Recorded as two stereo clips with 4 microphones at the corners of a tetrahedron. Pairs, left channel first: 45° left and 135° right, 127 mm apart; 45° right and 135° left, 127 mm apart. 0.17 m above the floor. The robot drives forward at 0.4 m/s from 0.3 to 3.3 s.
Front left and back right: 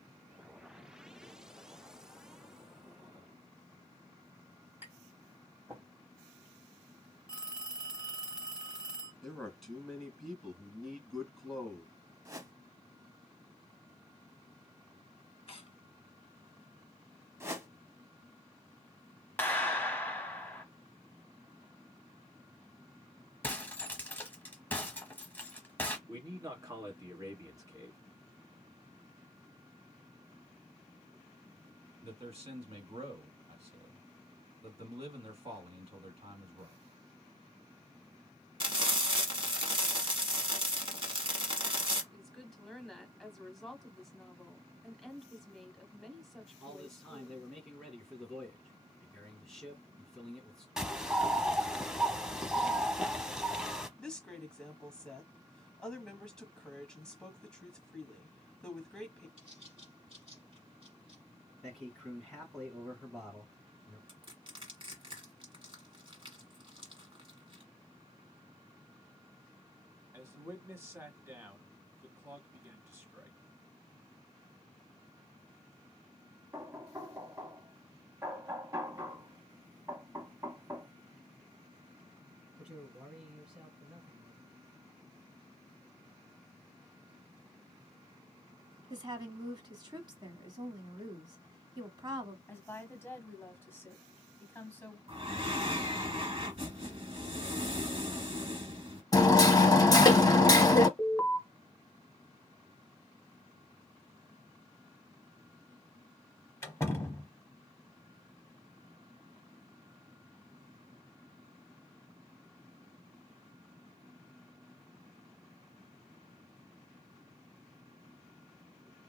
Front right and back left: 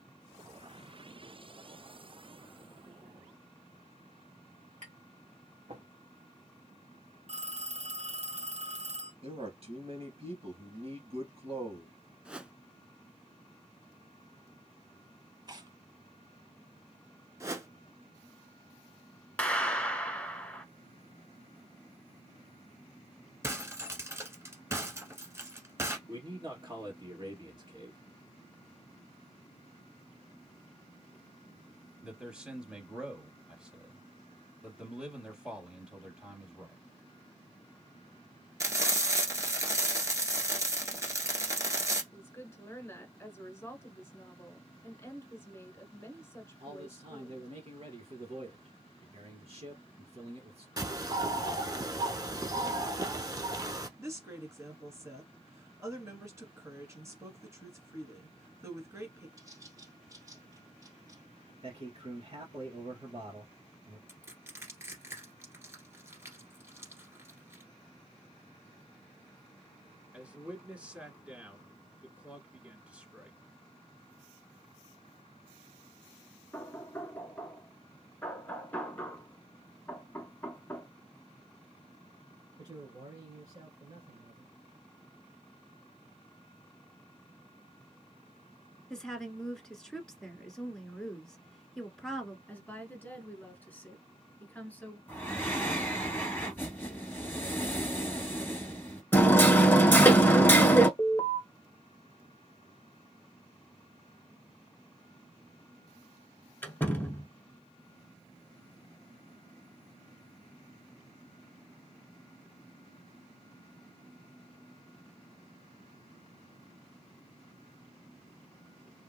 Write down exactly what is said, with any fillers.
There are too many people who need good clothes. We need not call it the Arabians' cave. That their sins may grow, I said. Let them live in their folly until their time is right. It is good to learn that, as a result of this novel, an end was made of many such... All this time they were making ready for the voyage, preparing the ship and filling it with... This great example set, other members took courage and spoke the truth freely, though with great patience. Becky crooned happily over her bottle. As the witness sat down, the clock began to strike. But you were worrying yourself for nothing, Mother. His having moved his troops there is only a ruse. He will probably, as by the dead we love to sit, become so...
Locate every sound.
4.8 s tapping: 150° left, 1.9 m
7.3 s a phone ringing: 145° left, 2.0 m
9.2 s a man speaking: 135° left, 1.7 m
12.2 s a whoosh: 155° right, 0.5 m
15.5 s tearing paper: 85° left, 0.6 m
17.4 s a whoosh: 175° left, 0.7 m
19.4 s a clap: 5° left, 0.8 m
23.4 s breaking glass: 105° left, 0.9 m
26.1 s a man speaking: 170° left, 1.7 m
32.0 s a man speaking: 145° right, 1.8 m
38.6 s frying: 170° right, 1.0 m
42.1 s a woman speaking: 40° right, 1.0 m
46.6 s a man speaking: 130° left, 1.9 m
50.8 s a bird: 145° left, 0.6 m
54.0 s a woman speaking: 120° left, 1.2 m
59.4 s a bird: 170° right, 1.8 m
61.6 s a man speaking: 140° left, 2 m
64.1 s crushing: 165° right, 1.5 m
70.1 s a man speaking: 165° right, 1.3 m
76.5 s knocking: 100° right, 0.8 m
82.6 s a man speaking: 145° left, 1.4 m
88.9 s a woman speaking: 125° right, 1.3 m
92.5 s a woman speaking: 5° left, 1.0 m
95.1 s breathing: 115° right, 1.2 m
99.1 s hammering: 10° left, 0.7 m
101.0 s an alarm: 30° right, 0.8 m
106.6 s a door slam: 5° left, 0.9 m